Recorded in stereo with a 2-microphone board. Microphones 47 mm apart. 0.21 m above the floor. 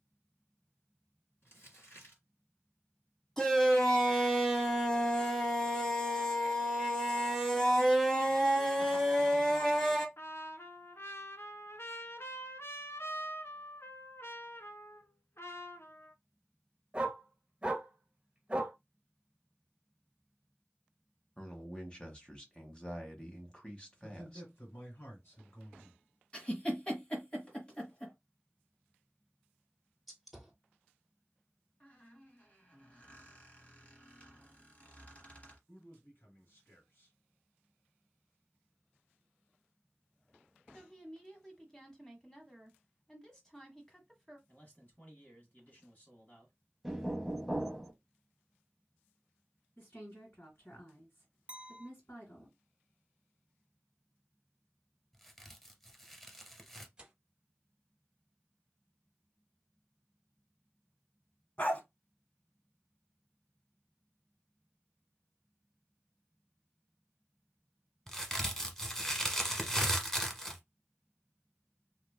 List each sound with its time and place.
1.4 s crumpling: 60° left (ahead or behind), 2 m
3.4 s a shout: 10° left (ahead or behind), 1.0 m
10.2 s a trumpet: 70° left (ahead or behind), 0.5 m
16.9 s a dog barking: 20° right (ahead or behind), 1.0 m
21.4 s a man speaking: 20° left (ahead or behind), 1.0 m
24.0 s a man speaking: 55° left (ahead or behind), 2.5 m
26.3 s a giggle: 25° left (ahead or behind), 1.3 m
30.1 s a gunshot: centre (ahead or behind), 1.1 m
31.8 s a squeak: 30° left (ahead or behind), 1.4 m
35.7 s a man speaking: 50° left (ahead or behind), 2.5 m
40.7 s a woman speaking: 10° left (ahead or behind), 1.4 m
44.5 s a man speaking: 35° left (ahead or behind), 1.7 m
46.8 s knocking: 5° right (ahead or behind), 0.7 m
49.8 s a woman speaking: 55° left (ahead or behind), 2.5 m
51.5 s a clink: 20° right (ahead or behind), 0.7 m
55.1 s a crack: 5° left (ahead or behind), 0.8 m
57.0 s tearing paper: 20° right (ahead or behind), 1.1 m
61.6 s a dog barking: 35° left (ahead or behind), 1.7 m
68.1 s a crack: 10° left (ahead or behind), 0.8 m